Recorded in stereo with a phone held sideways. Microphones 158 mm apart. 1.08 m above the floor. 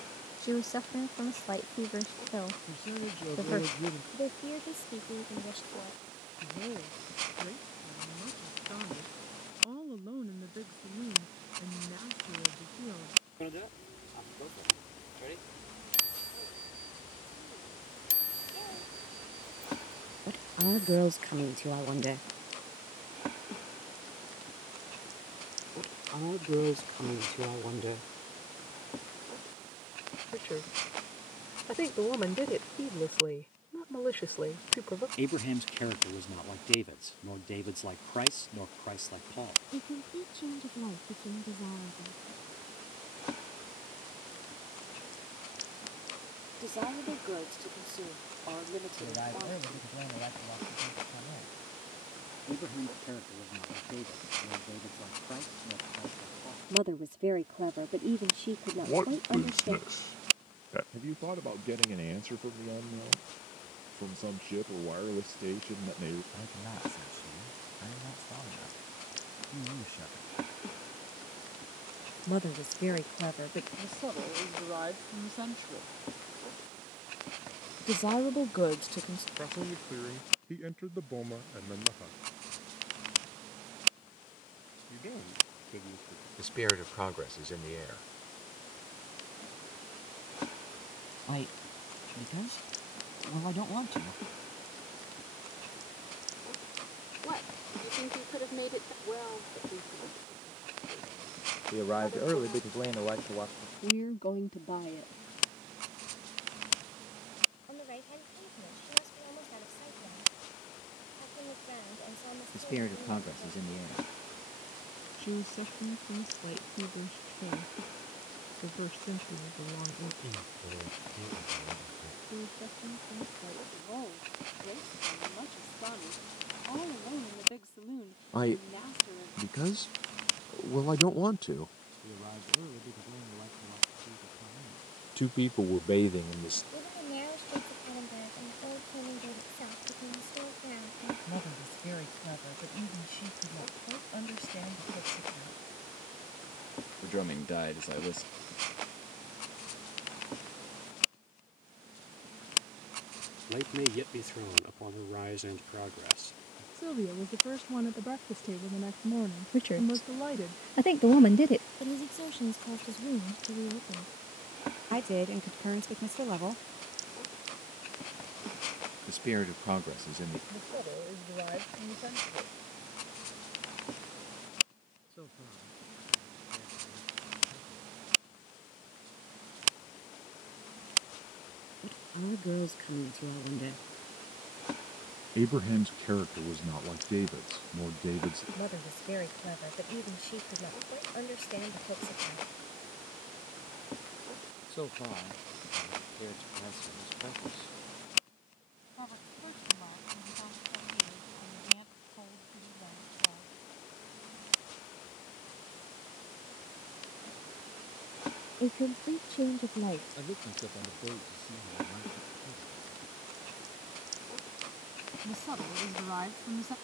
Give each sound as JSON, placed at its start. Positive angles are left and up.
{"t": 0.4, "sound": "a woman speaking", "side_deg": 25}
{"t": 2.7, "sound": "a man speaking", "side_deg": 40}
{"t": 4.1, "sound": "a woman speaking", "side_deg": 35}
{"t": 6.4, "sound": "a woman speaking", "side_deg": -30}
{"t": 13.4, "sound": "a bicycle bell", "side_deg": 65}
{"t": 20.3, "sound": "a woman speaking", "side_deg": -60}
{"t": 25.8, "sound": "a woman speaking", "side_deg": -50}
{"t": 30.3, "sound": "a woman speaking", "side_deg": 10}
{"t": 35.2, "sound": "a man speaking", "side_deg": 60}
{"t": 39.7, "sound": "a woman speaking", "side_deg": 30}
{"t": 46.6, "sound": "a woman speaking", "side_deg": -35}
{"t": 49.0, "sound": "a man speaking", "side_deg": 80}
{"t": 52.5, "sound": "a man speaking", "side_deg": 25}
{"t": 56.7, "sound": "a woman speaking", "side_deg": -55}
{"t": 58.8, "sound": "a man speaking", "side_deg": 20}
{"t": 60.9, "sound": "a man speaking", "side_deg": -65}
{"t": 66.3, "sound": "a man speaking", "side_deg": 15}
{"t": 72.3, "sound": "a woman speaking", "side_deg": 65}
{"t": 73.8, "sound": "a woman speaking", "side_deg": -30}
{"t": 77.9, "sound": "a woman speaking", "side_deg": 35}
{"t": 79.3, "sound": "a man speaking", "side_deg": -5}
{"t": 84.9, "sound": "a man speaking", "side_deg": 70}
{"t": 86.4, "sound": "a man speaking", "side_deg": 5}
{"t": 91.3, "sound": "a man speaking", "side_deg": 45}
{"t": 97.2, "sound": "a woman speaking", "side_deg": 25}
{"t": 99.0, "sound": "a woman speaking", "side_deg": 20}
{"t": 101.7, "sound": "a man speaking", "side_deg": 10}
{"t": 103.8, "sound": "a woman speaking", "side_deg": 55}
{"t": 107.7, "sound": "a woman speaking", "side_deg": 55}
{"t": 112.5, "sound": "a man speaking", "side_deg": 60}
{"t": 115.2, "sound": "a woman speaking", "side_deg": 50}
{"t": 120.2, "sound": "a man speaking", "side_deg": -70}
{"t": 122.2, "sound": "a woman speaking", "side_deg": -30}
{"t": 123.7, "sound": "a woman speaking", "side_deg": 40}
{"t": 128.3, "sound": "a man speaking", "side_deg": 30}
{"t": 132.0, "sound": "a man speaking", "side_deg": -45}
{"t": 135.2, "sound": "a man speaking", "side_deg": 35}
{"t": 136.7, "sound": "a woman speaking", "side_deg": 90}
{"t": 141.3, "sound": "a woman speaking", "side_deg": 75}
{"t": 147.0, "sound": "a man speaking", "side_deg": 65}
{"t": 153.5, "sound": "a man speaking", "side_deg": -80}
{"t": 156.8, "sound": "a woman speaking", "side_deg": 0}
{"t": 159.5, "sound": "a woman speaking", "side_deg": 60}
{"t": 161.8, "sound": "a woman speaking", "side_deg": 40}
{"t": 164.9, "sound": "a woman speaking", "side_deg": -45}
{"t": 169.1, "sound": "a man speaking", "side_deg": -60}
{"t": 170.5, "sound": "a woman speaking", "side_deg": -80}
{"t": 175.1, "sound": "a man speaking", "side_deg": 10}
{"t": 181.8, "sound": "a woman speaking", "side_deg": 60}
{"t": 185.3, "sound": "a man speaking", "side_deg": -30}
{"t": 188.6, "sound": "a woman speaking", "side_deg": 85}
{"t": 194.7, "sound": "a man speaking", "side_deg": 35}
{"t": 199.0, "sound": "a woman speaking", "side_deg": 40}
{"t": 208.6, "sound": "a woman speaking", "side_deg": 75}
{"t": 210.2, "sound": "a man speaking", "side_deg": 30}
{"t": 215.2, "sound": "a woman speaking", "side_deg": -20}